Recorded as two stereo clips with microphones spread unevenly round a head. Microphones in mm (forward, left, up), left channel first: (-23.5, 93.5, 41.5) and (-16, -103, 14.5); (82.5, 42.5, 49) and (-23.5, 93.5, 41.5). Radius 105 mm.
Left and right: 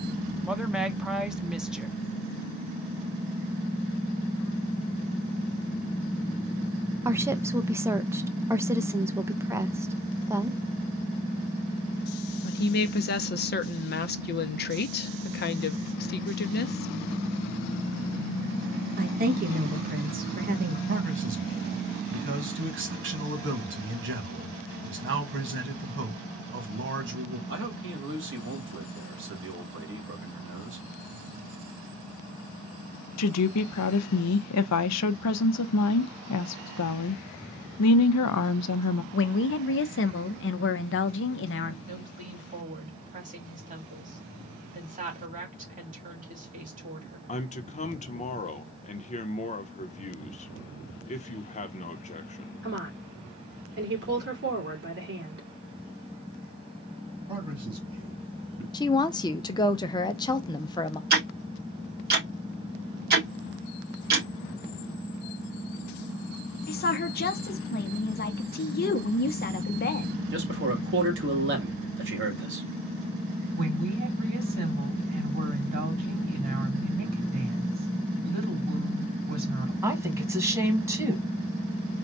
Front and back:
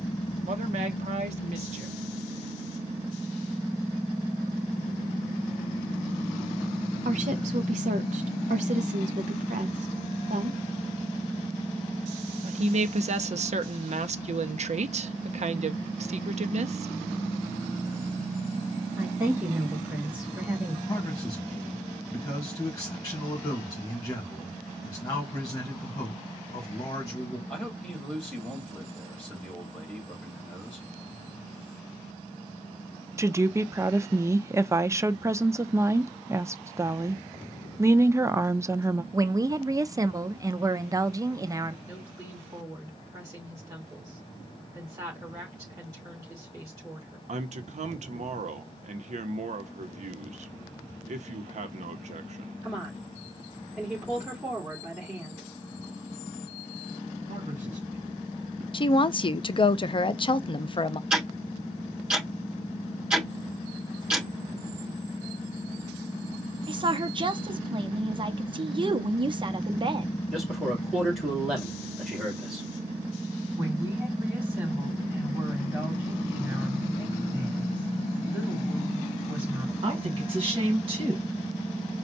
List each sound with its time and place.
0.4 s a woman speaking: 175° right, 0.9 m
7.0 s a woman speaking: 165° right, 0.6 m
12.4 s a woman speaking: 135° left, 0.8 m
19.0 s a woman speaking: 130° right, 1.2 m
20.9 s a man speaking: 90° right, 1.7 m
27.5 s a man speaking: 110° right, 2.5 m
33.2 s a woman speaking: 85° left, 0.6 m
39.1 s a woman speaking: 100° left, 0.7 m
41.9 s a woman speaking: 140° right, 2.5 m
47.3 s a man speaking: 150° left, 0.9 m
52.6 s a woman speaking: 120° right, 2.5 m
57.3 s a man speaking: 155° right, 1.7 m
58.7 s a woman speaking: 20° left, 0.6 m
61.1 s ticking: 125° right, 2.5 m
66.7 s a woman speaking: 125° left, 1.0 m
70.3 s a man speaking: 115° right, 2.5 m
73.5 s a woman speaking: 130° right, 3 m
79.8 s a woman speaking: 160° right, 1.7 m